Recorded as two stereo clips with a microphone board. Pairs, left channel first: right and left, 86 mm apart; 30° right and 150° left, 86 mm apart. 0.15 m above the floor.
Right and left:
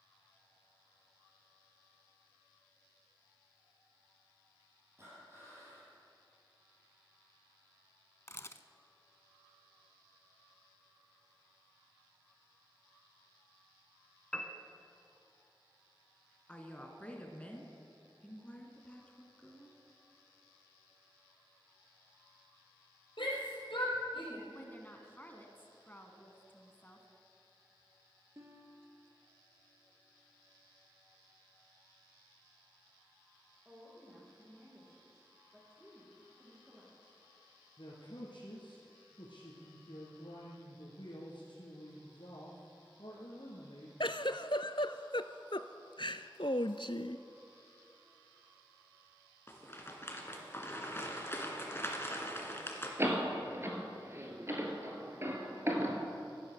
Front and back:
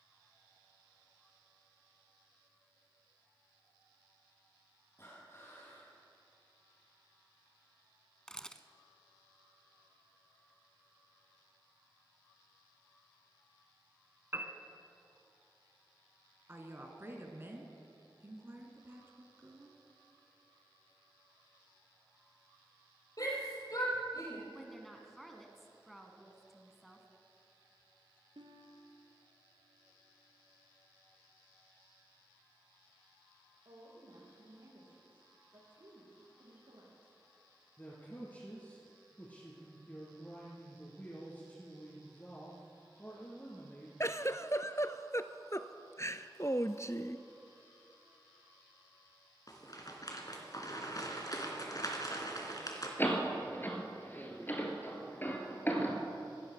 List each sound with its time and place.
5.0 s breathing: 30° left, 5 m
8.3 s a camera shutter: 105° right, 0.6 m
14.3 s a piano: 170° right, 1.2 m
16.5 s a woman speaking: 160° right, 2 m
23.2 s a shout: 70° right, 4.5 m
24.5 s a woman speaking: 115° right, 1.6 m
28.4 s a guitar: 140° left, 1.8 m
33.6 s a woman speaking: 175° left, 7 m
37.8 s a man speaking: 95° right, 2.5 m
44.0 s a giggle: 80° right, 0.6 m
49.5 s a rattle: 40° right, 2 m
53.0 s a door slam: 35° left, 2 m